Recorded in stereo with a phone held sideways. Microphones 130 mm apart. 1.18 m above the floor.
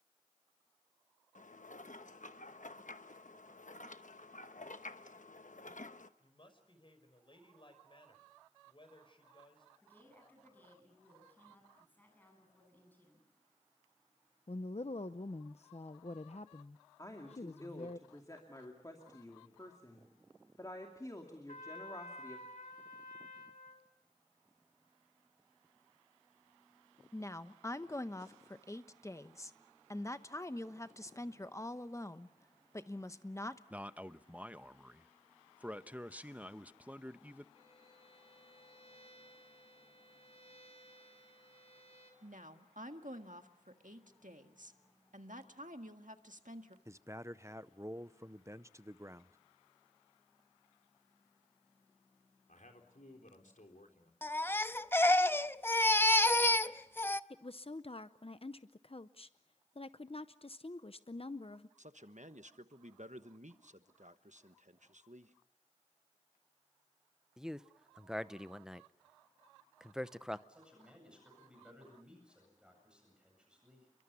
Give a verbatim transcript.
You must behave in a ladylike manner, whether she does... Brigade after brigade in blue came up and sat down before the Gintium. When the little old woman saw what had happened, I am too ill very... to present my request to you in person, but I appeal to your generosity of... Now, I'm going off for eight days, and that time you'll have to spend here all alone, but you must not... Not out of my armory, for at Terracina I was plundered even... Now, I'm going off for eight days, and that time you'll have to spend here... His battered hat rolled from the bench to the ground. I have a clue, but I'm still working on it. It was so dark when I entered the coach that I could not distinguish the number of... Such a manuscript will be better than meat, said the doctor sententiously. The youth, on guard duty one night, conversed across... Such a manuscript will be better than meat, said the doctor sententiously.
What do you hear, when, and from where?
1.4 s dishes clattering: 75° left (ahead or behind), 0.9 m
6.2 s a woman speaking: 40° left (ahead or behind), 5 m
9.8 s a woman speaking: 15° left (ahead or behind), 8.5 m
14.5 s a woman speaking: 55° left (ahead or behind), 0.7 m
17.0 s a woman speaking: 25° left (ahead or behind), 2.5 m
21.5 s a trumpet: 70° left (ahead or behind), 2.5 m
27.1 s a woman speaking: 20° left (ahead or behind), 0.9 m
33.7 s a man speaking: 10° right (ahead or behind), 0.8 m
37.5 s a violin: 50° left (ahead or behind), 4.5 m
42.2 s a woman speaking: 80° right, 1.7 m
46.9 s a man speaking: 20° right (ahead or behind), 0.7 m
52.5 s a man speaking: 85° left, 3.5 m
54.2 s a baby crying: 15° left (ahead or behind), 0.5 m
57.3 s a woman speaking: 45° left (ahead or behind), 0.6 m
61.8 s a man speaking: 65° right (ahead or behind), 1.2 m
67.4 s a man speaking: 5° right (ahead or behind), 0.7 m
70.5 s a man speaking: 5° right (ahead or behind), 8.5 m